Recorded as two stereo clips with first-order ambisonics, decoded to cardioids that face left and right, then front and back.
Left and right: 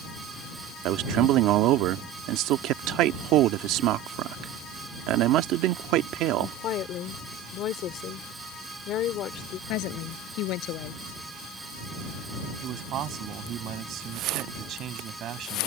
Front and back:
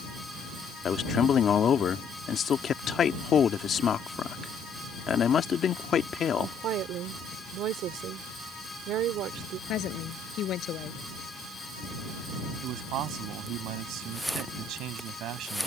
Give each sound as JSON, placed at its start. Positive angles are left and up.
{"t": 0.8, "sound": "a man speaking", "azimuth_deg": -60}
{"t": 6.4, "sound": "a woman speaking", "azimuth_deg": 135}
{"t": 9.7, "sound": "a woman speaking", "azimuth_deg": 50}
{"t": 12.6, "sound": "a man speaking", "azimuth_deg": -140}